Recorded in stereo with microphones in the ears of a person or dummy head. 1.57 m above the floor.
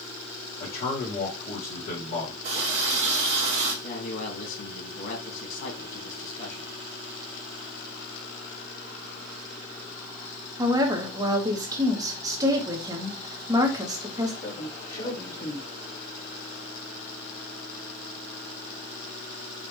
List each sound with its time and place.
0.6 s a man speaking: 55° left (ahead or behind), 2 m
2.4 s a running tap: 55° right (ahead or behind), 1.3 m
3.8 s a man speaking: 75° left (ahead or behind), 2.0 m
10.6 s a woman speaking: 20° right (ahead or behind), 1.1 m
14.4 s a man speaking: 55° left (ahead or behind), 1.7 m